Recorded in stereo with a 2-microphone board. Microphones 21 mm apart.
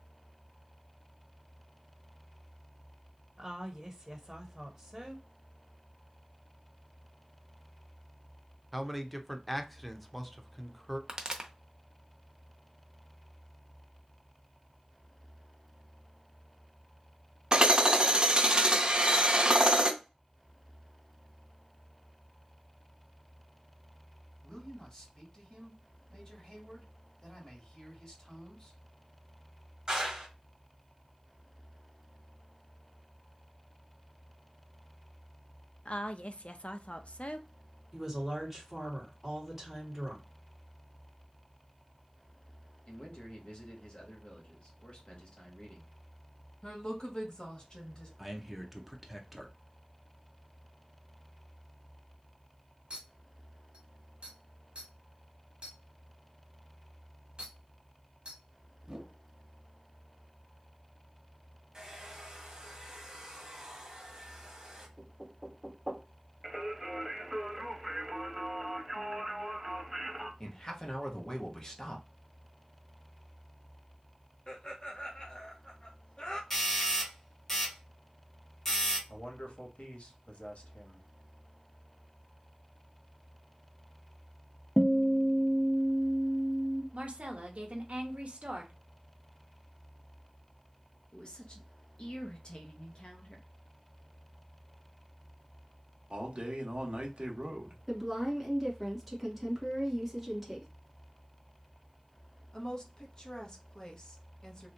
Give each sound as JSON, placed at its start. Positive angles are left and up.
{"t": 3.4, "sound": "a woman speaking", "side_deg": -25, "distance_m": 0.7}
{"t": 8.7, "sound": "a man speaking", "side_deg": -5, "distance_m": 0.6}
{"t": 11.1, "sound": "a pop", "side_deg": -30, "distance_m": 0.7}
{"t": 17.5, "sound": "hammering", "side_deg": -45, "distance_m": 0.6}
{"t": 24.4, "sound": "a man speaking", "side_deg": 30, "distance_m": 2.5}
{"t": 29.9, "sound": "a clap", "side_deg": -30, "distance_m": 1.8}
{"t": 35.9, "sound": "a woman speaking", "side_deg": 60, "distance_m": 0.5}
{"t": 37.9, "sound": "a woman speaking", "side_deg": -5, "distance_m": 1.9}
{"t": 42.9, "sound": "a man speaking", "side_deg": 50, "distance_m": 1.4}
{"t": 46.6, "sound": "a woman speaking", "side_deg": 40, "distance_m": 1.7}
{"t": 48.2, "sound": "a man speaking", "side_deg": -15, "distance_m": 0.6}
{"t": 52.9, "sound": "a clink", "side_deg": -45, "distance_m": 1.5}
{"t": 58.8, "sound": "a whoosh", "side_deg": -25, "distance_m": 0.7}
{"t": 61.7, "sound": "a hair dryer", "side_deg": -20, "distance_m": 1.5}
{"t": 65.0, "sound": "knocking", "side_deg": -20, "distance_m": 1.8}
{"t": 66.4, "sound": "singing", "side_deg": -10, "distance_m": 0.7}
{"t": 70.4, "sound": "a man speaking", "side_deg": 25, "distance_m": 0.9}
{"t": 74.5, "sound": "laughter", "side_deg": 35, "distance_m": 0.6}
{"t": 76.5, "sound": "a doorbell", "side_deg": 15, "distance_m": 1.7}
{"t": 79.1, "sound": "a man speaking", "side_deg": 75, "distance_m": 1.2}
{"t": 84.8, "sound": "a guitar", "side_deg": 25, "distance_m": 0.6}
{"t": 86.9, "sound": "a woman speaking", "side_deg": -70, "distance_m": 1.0}
{"t": 91.1, "sound": "a woman speaking", "side_deg": 45, "distance_m": 0.7}
{"t": 96.1, "sound": "a man speaking", "side_deg": -60, "distance_m": 1.1}
{"t": 97.9, "sound": "a woman speaking", "side_deg": 0, "distance_m": 1.5}
{"t": 102.5, "sound": "a woman speaking", "side_deg": 30, "distance_m": 1.0}